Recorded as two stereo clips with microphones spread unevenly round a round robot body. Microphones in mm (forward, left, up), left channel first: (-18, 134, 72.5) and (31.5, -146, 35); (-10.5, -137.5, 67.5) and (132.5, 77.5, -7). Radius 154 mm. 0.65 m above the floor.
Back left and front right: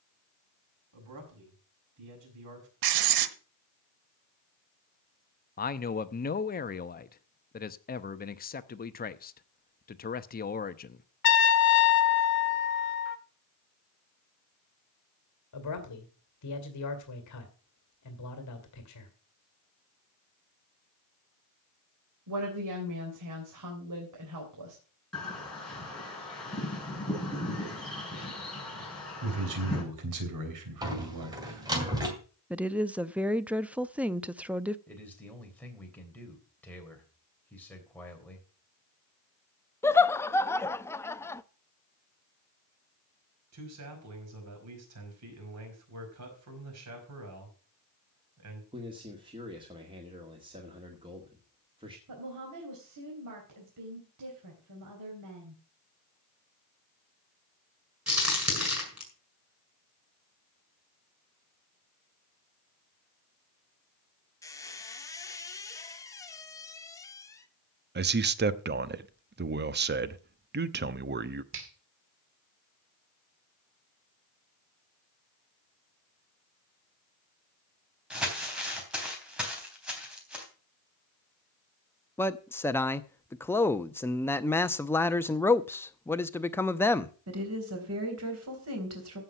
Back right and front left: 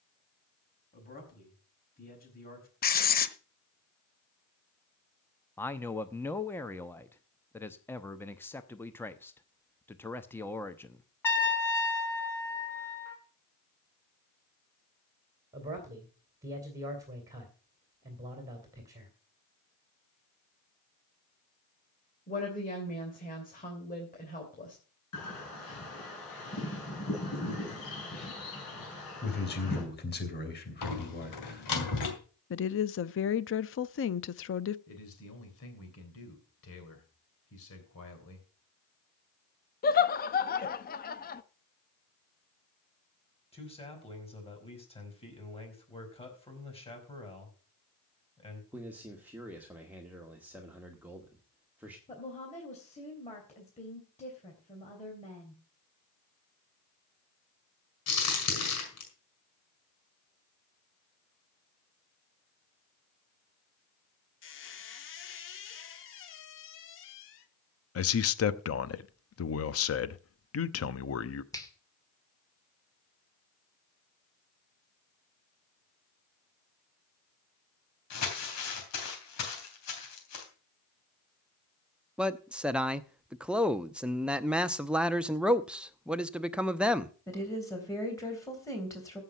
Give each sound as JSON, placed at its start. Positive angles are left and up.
{"t": 0.9, "sound": "a man speaking", "azimuth_deg": -65, "distance_m": 5.5}
{"t": 2.8, "sound": "writing", "azimuth_deg": -70, "distance_m": 1.0}
{"t": 5.6, "sound": "a man speaking", "azimuth_deg": 130, "distance_m": 0.8}
{"t": 11.2, "sound": "a trumpet", "azimuth_deg": 150, "distance_m": 1.4}
{"t": 15.5, "sound": "a man speaking", "azimuth_deg": 130, "distance_m": 2.5}
{"t": 22.3, "sound": "a woman speaking", "azimuth_deg": -60, "distance_m": 3.5}
{"t": 25.1, "sound": "a bird", "azimuth_deg": -170, "distance_m": 7.5}
{"t": 29.2, "sound": "a man speaking", "azimuth_deg": -70, "distance_m": 3.0}
{"t": 30.8, "sound": "a door slam", "azimuth_deg": -155, "distance_m": 2.5}
{"t": 32.5, "sound": "a woman speaking", "azimuth_deg": -150, "distance_m": 0.6}
{"t": 34.9, "sound": "a man speaking", "azimuth_deg": -175, "distance_m": 3.0}
{"t": 39.8, "sound": "laughter", "azimuth_deg": -170, "distance_m": 0.7}
{"t": 43.5, "sound": "a man speaking", "azimuth_deg": -50, "distance_m": 5.0}
{"t": 48.7, "sound": "a man speaking", "azimuth_deg": -15, "distance_m": 1.8}
{"t": 52.1, "sound": "a woman speaking", "azimuth_deg": -55, "distance_m": 3.0}
{"t": 58.1, "sound": "a crack", "azimuth_deg": -165, "distance_m": 6.0}
{"t": 64.4, "sound": "a squeak", "azimuth_deg": 180, "distance_m": 1.1}
{"t": 68.0, "sound": "a man speaking", "azimuth_deg": -95, "distance_m": 0.9}
{"t": 71.5, "sound": "a finger snap", "azimuth_deg": -40, "distance_m": 2.5}
{"t": 78.1, "sound": "crumpling", "azimuth_deg": -165, "distance_m": 3.5}
{"t": 82.2, "sound": "a man speaking", "azimuth_deg": 10, "distance_m": 0.7}
{"t": 87.3, "sound": "a woman speaking", "azimuth_deg": -45, "distance_m": 3.5}